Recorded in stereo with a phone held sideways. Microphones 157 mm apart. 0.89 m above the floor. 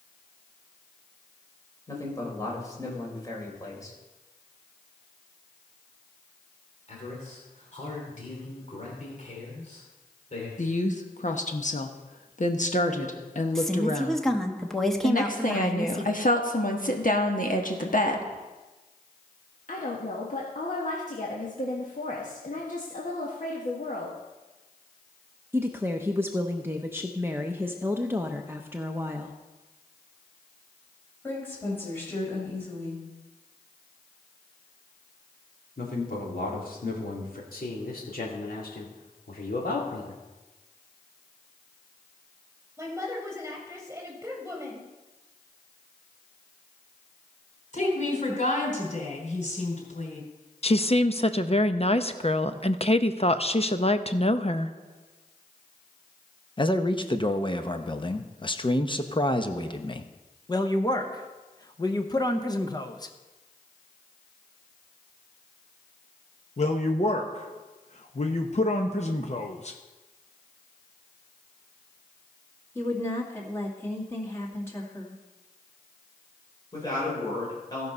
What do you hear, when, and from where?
1.9 s a man speaking: 25° left (ahead or behind), 3.5 m
6.9 s a man speaking: 50° left (ahead or behind), 2.5 m
10.6 s a woman speaking: 55° left (ahead or behind), 1.1 m
13.6 s a woman speaking: 5° left (ahead or behind), 0.9 m
15.0 s a woman speaking: 65° left (ahead or behind), 1.4 m
19.7 s a woman speaking: 55° left (ahead or behind), 1.5 m
25.5 s a woman speaking: 15° right (ahead or behind), 0.7 m
31.2 s a woman speaking: 15° left (ahead or behind), 4.5 m
35.8 s a man speaking: 75° left (ahead or behind), 2.5 m
37.5 s a man speaking: 75° left (ahead or behind), 2 m
42.8 s a woman speaking: 15° right (ahead or behind), 4 m
47.7 s a woman speaking: 55° left (ahead or behind), 4 m
50.6 s a woman speaking: 40° left (ahead or behind), 0.5 m
56.6 s a man speaking: 35° left (ahead or behind), 0.7 m
60.5 s a woman speaking: 25° left (ahead or behind), 0.9 m
66.6 s a woman speaking: 50° left (ahead or behind), 0.8 m
72.8 s a woman speaking: 20° left (ahead or behind), 2 m
76.7 s a woman speaking: 25° left (ahead or behind), 4 m